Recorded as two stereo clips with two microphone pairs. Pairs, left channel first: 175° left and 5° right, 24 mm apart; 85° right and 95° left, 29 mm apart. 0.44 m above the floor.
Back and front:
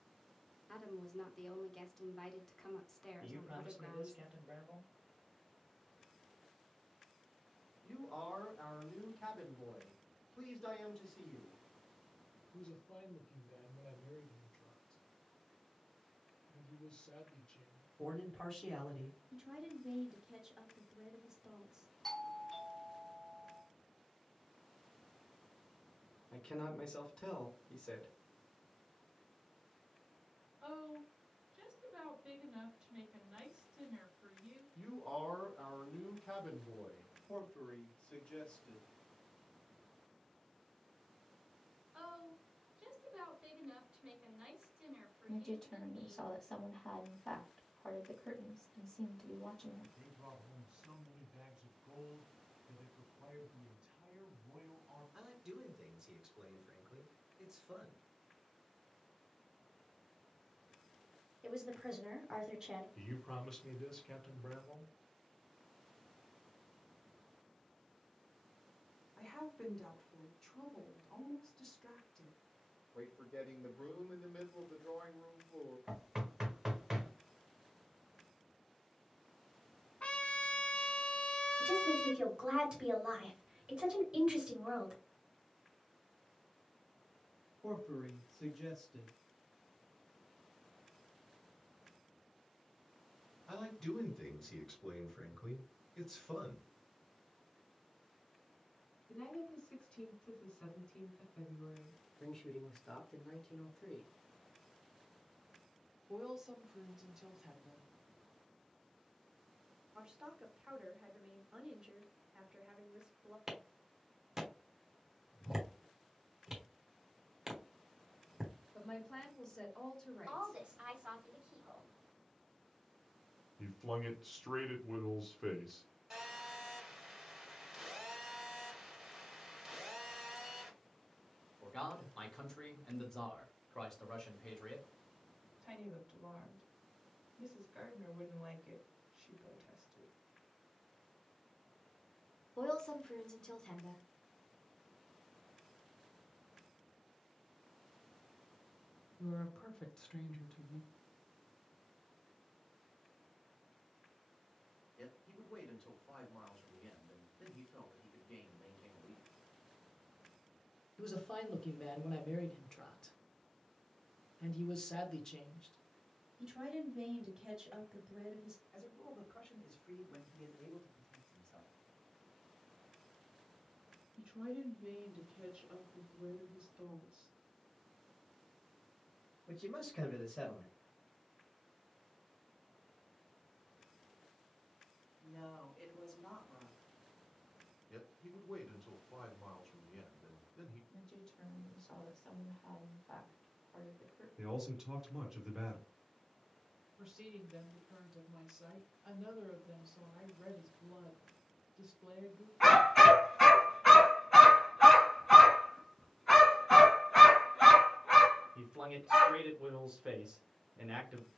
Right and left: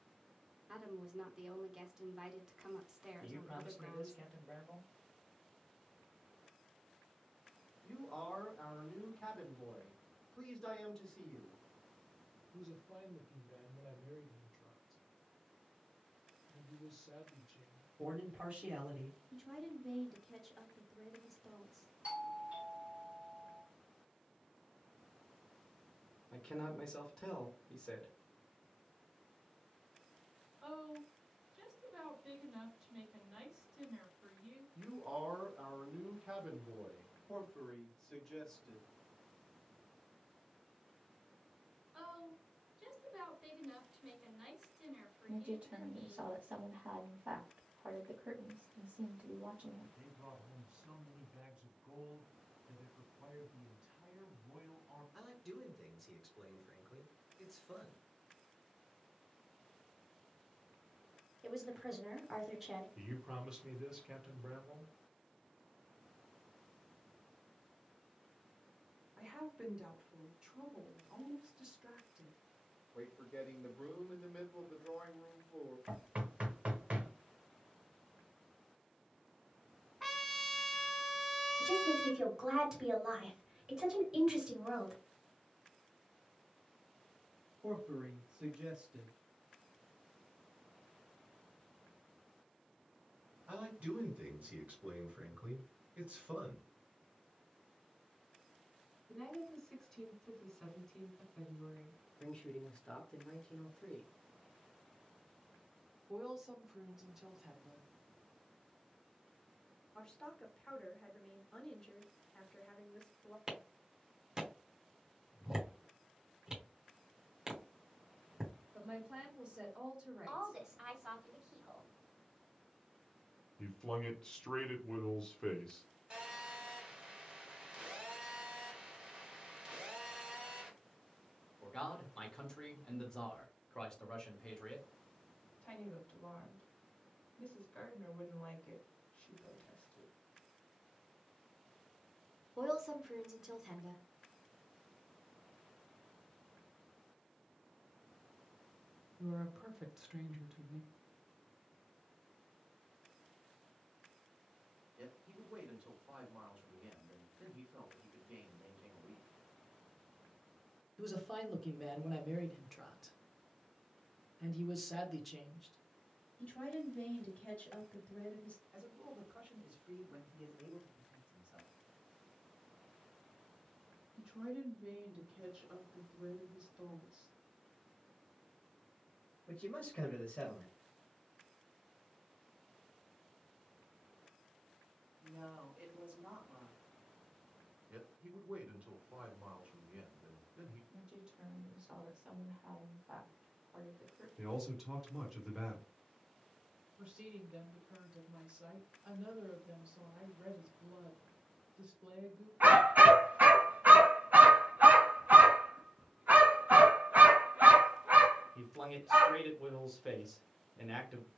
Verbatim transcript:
Adam was not the only guest invited to come upstairs. Do you promise me this, Captain Bramble? You are our new cabin boy. Pleased I am to see you. He was a fine-looking man when I married him, Trot. And he was sadly changed. Born in partiality. He tried in vain to catch up the thread of his thoughts. I cannot myself tell, he said. Oh, just about big enough to make a nice dinner for you. You are our new cabin boy, Porphyry suggested. Oh, just about big enough to make a nice dinner for Mickey you. Mickey turned and saw that someone had, in fact, parted the curtains and seemed to be watching him. They brought home so many bags of gold that it required the entire royal army. I like doing things, he explained frankly. It's fun. It was the prisoner, Arthur Chedd. Do you promise me this, Captain Bramble? I have been doubtful, troubled, almost distracted. Wait for getting the broom in the middle of the drawing room floor. It just makes me feel glad to be alive. It's such an interesting world. Porphyry suggested. I like doing things, he explained frankly. It's fun. The night of the sixteenth to the seventeenth of February. Spring shooting was stopped in nineteen oh three. Boil some prunes until tender. Our stock of powder had remained uninjured after having this bluff. But my plan will set all to rights. All this I saw through the keyhole. He flung it straight at Woodhull's face. For God, my country, and the Tsar, cries the Russian patriot. Tiny looked alarmed. Missus Gardner wouldn't like it, she protested. Boil some prunes until tender. You are a perfect stranger to me. Yet he would wait until five miles from the end, and then he felt that he could gain and maintain a lead. He was a fine-looking man when I married him, Trot. And he was sadly changed. He tried in vain to catch up the thread of his... As a rule, the Prussian is freed when he is able to protect himself. He tried in vain to catch up the thread of his thoughts. But you must come to the settlement. No, it was not right. Yet he would wait until five miles from the end, and then he... Mitchie turned and saw that someone had, in fact, parted the curtain. They also talked much of the battle. Preceding them, the current of my sight, another of them saw I red as blood, display a goop... He flung it straight at Woodhull's face, an act of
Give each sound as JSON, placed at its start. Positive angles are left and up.
{"t": 0.7, "sound": "a woman speaking", "azimuth_deg": 120, "distance_m": 0.7}
{"t": 3.2, "sound": "a man speaking", "azimuth_deg": -5, "distance_m": 1.5}
{"t": 7.8, "sound": "a man speaking", "azimuth_deg": -145, "distance_m": 1.4}
{"t": 12.5, "sound": "a man speaking", "azimuth_deg": 180, "distance_m": 0.9}
{"t": 18.0, "sound": "a man speaking", "azimuth_deg": 100, "distance_m": 1.3}
{"t": 19.3, "sound": "a woman speaking", "azimuth_deg": -5, "distance_m": 0.7}
{"t": 22.0, "sound": "a doorbell", "azimuth_deg": 105, "distance_m": 2.0}
{"t": 26.3, "sound": "a man speaking", "azimuth_deg": -155, "distance_m": 1.0}
{"t": 30.6, "sound": "a woman speaking", "azimuth_deg": 20, "distance_m": 1.7}
{"t": 34.8, "sound": "a man speaking", "azimuth_deg": 120, "distance_m": 0.9}
{"t": 37.3, "sound": "a man speaking", "azimuth_deg": -170, "distance_m": 1.4}
{"t": 41.9, "sound": "a woman speaking", "azimuth_deg": 20, "distance_m": 2.5}
{"t": 45.3, "sound": "a woman speaking", "azimuth_deg": 105, "distance_m": 1.5}
{"t": 50.0, "sound": "a man speaking", "azimuth_deg": 30, "distance_m": 2.0}
{"t": 55.1, "sound": "a man speaking", "azimuth_deg": -10, "distance_m": 1.1}
{"t": 61.4, "sound": "a woman speaking", "azimuth_deg": 15, "distance_m": 0.9}
{"t": 63.0, "sound": "a man speaking", "azimuth_deg": 125, "distance_m": 1.0}
{"t": 69.2, "sound": "a woman speaking", "azimuth_deg": 120, "distance_m": 1.5}
{"t": 72.9, "sound": "a man speaking", "azimuth_deg": -160, "distance_m": 1.8}
{"t": 75.9, "sound": "knocking", "azimuth_deg": 60, "distance_m": 1.0}
{"t": 80.0, "sound": "a trumpet", "azimuth_deg": -170, "distance_m": 0.5}
{"t": 81.6, "sound": "a woman speaking", "azimuth_deg": 30, "distance_m": 2.0}
{"t": 87.6, "sound": "a man speaking", "azimuth_deg": 95, "distance_m": 1.0}
{"t": 93.5, "sound": "a man speaking", "azimuth_deg": 110, "distance_m": 2.0}
{"t": 99.1, "sound": "a woman speaking", "azimuth_deg": -165, "distance_m": 2.0}
{"t": 102.2, "sound": "a man speaking", "azimuth_deg": -125, "distance_m": 0.9}
{"t": 106.1, "sound": "a woman speaking", "azimuth_deg": 30, "distance_m": 1.0}
{"t": 110.0, "sound": "a woman speaking", "azimuth_deg": -30, "distance_m": 0.9}
{"t": 113.5, "sound": "a clap", "azimuth_deg": 50, "distance_m": 1.0}
{"t": 118.7, "sound": "a woman speaking", "azimuth_deg": 120, "distance_m": 1.5}
{"t": 120.3, "sound": "a woman speaking", "azimuth_deg": 25, "distance_m": 2.0}
{"t": 123.6, "sound": "a man speaking", "azimuth_deg": -90, "distance_m": 0.7}
{"t": 126.1, "sound": "a phone buzzing", "azimuth_deg": 55, "distance_m": 1.9}
{"t": 131.6, "sound": "a man speaking", "azimuth_deg": -135, "distance_m": 1.1}
{"t": 135.6, "sound": "a woman speaking", "azimuth_deg": -60, "distance_m": 1.9}
{"t": 142.6, "sound": "a woman speaking", "azimuth_deg": 150, "distance_m": 0.8}
{"t": 149.2, "sound": "a woman speaking", "azimuth_deg": 150, "distance_m": 0.8}
{"t": 155.0, "sound": "a man speaking", "azimuth_deg": 120, "distance_m": 1.6}
{"t": 161.0, "sound": "a man speaking", "azimuth_deg": -175, "distance_m": 0.8}
{"t": 166.4, "sound": "a woman speaking", "azimuth_deg": -65, "distance_m": 2.0}
{"t": 168.7, "sound": "a man speaking", "azimuth_deg": 125, "distance_m": 1.5}
{"t": 174.2, "sound": "a woman speaking", "azimuth_deg": 30, "distance_m": 1.7}
{"t": 179.5, "sound": "a man speaking", "azimuth_deg": -110, "distance_m": 1.4}
{"t": 185.2, "sound": "a woman speaking", "azimuth_deg": 95, "distance_m": 1.7}
{"t": 187.9, "sound": "a man speaking", "azimuth_deg": 85, "distance_m": 1.1}
{"t": 190.9, "sound": "a woman speaking", "azimuth_deg": 130, "distance_m": 1.4}
{"t": 194.4, "sound": "a man speaking", "azimuth_deg": 25, "distance_m": 1.2}
{"t": 197.0, "sound": "a woman speaking", "azimuth_deg": 60, "distance_m": 1.0}
{"t": 202.6, "sound": "a dog barking", "azimuth_deg": 90, "distance_m": 1.0}
{"t": 208.6, "sound": "a man speaking", "azimuth_deg": 0, "distance_m": 1.0}